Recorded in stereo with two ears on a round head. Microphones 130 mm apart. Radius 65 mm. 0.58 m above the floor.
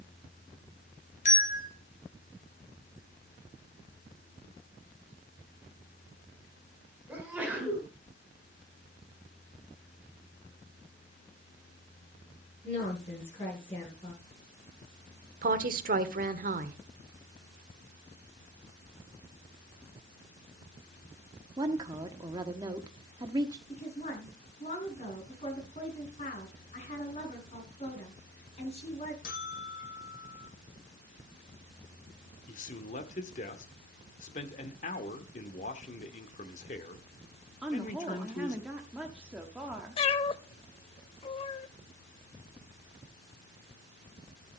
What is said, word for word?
Nonsense, cried Grandpa. Party strife ran high. One card, or rather note, had reached... Because once, long ago, before the poison cloud, I had a lover called Clodagh, and she was... He soon left his desk, spent an hour in washing the ink from his hair. On the whole, I haven't his... got much so far.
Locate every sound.
1.2 s a bell: 50° left (ahead or behind), 5 m
7.1 s a sneeze: 5° right (ahead or behind), 5 m
12.6 s a woman speaking: 35° left (ahead or behind), 9 m
15.4 s a woman speaking: 55° right (ahead or behind), 1.4 m
21.6 s a woman speaking: 25° right (ahead or behind), 1.2 m
23.7 s a woman speaking: 45° left (ahead or behind), 6.5 m
29.2 s a buzzer: 65° left (ahead or behind), 6 m
32.5 s a man speaking: 50° left (ahead or behind), 1.6 m
37.6 s a woman speaking: 10° right (ahead or behind), 1.3 m
40.0 s a cat meowing: 40° left (ahead or behind), 0.8 m